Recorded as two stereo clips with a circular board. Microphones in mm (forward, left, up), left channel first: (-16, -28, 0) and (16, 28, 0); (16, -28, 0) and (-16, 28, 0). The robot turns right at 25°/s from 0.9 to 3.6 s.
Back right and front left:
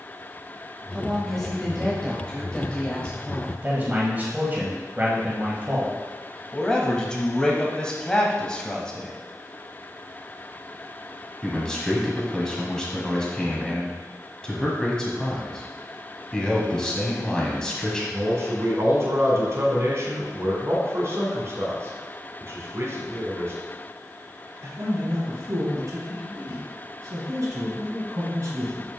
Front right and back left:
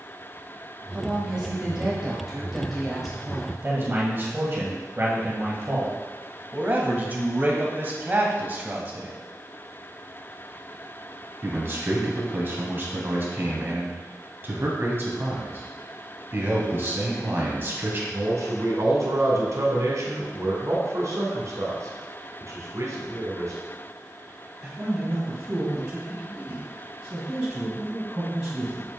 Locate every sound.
0.9 s a woman speaking: 155° left, 1.4 m; by 3.5 s 140° right, 1.4 m
3.6 s a man speaking: 100° left, 1.8 m
6.5 s a man speaking: 170° left, 1.2 m
11.4 s a man speaking: 165° left, 1.5 m
18.1 s a man speaking: 100° left, 1.9 m
24.6 s a man speaking: 50° left, 1.8 m